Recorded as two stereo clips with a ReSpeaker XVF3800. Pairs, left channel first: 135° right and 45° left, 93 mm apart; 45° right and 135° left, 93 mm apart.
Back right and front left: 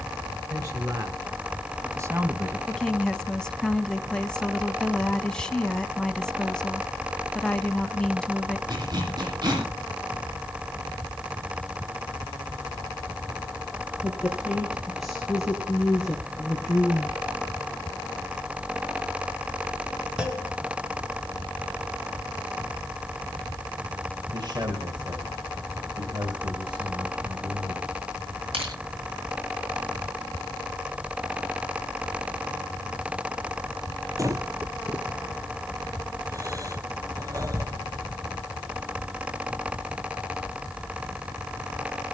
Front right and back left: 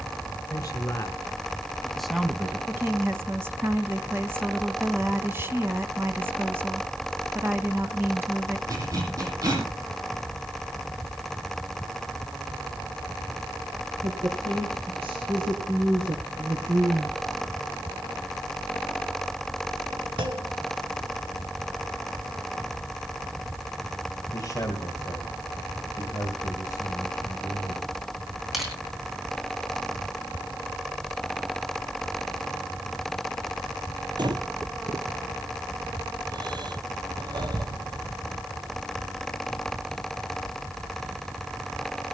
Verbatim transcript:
Thanks a lot. You sound a bit. The king has most kindly placed a little villa at Ischia at my disposal, but I do not mean to move it. But the faint, exquisite music of the dream. He shuddered at that. He hesitated somewhat and continued.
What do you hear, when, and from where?
0.5 s a man speaking: straight ahead, 3 m; by 2.6 s 90° left, 1.7 m
2.7 s a woman speaking: 155° left, 1.1 m
8.7 s a zipper: 85° left, 8.5 m
14.0 s a woman speaking: 135° left, 5 m
20.2 s a clunk: 125° left, 2.5 m
24.3 s a man speaking: 10° left, 5 m
28.5 s crushing: 45° left, 5.5 m
34.2 s breathing: 100° left, 1.2 m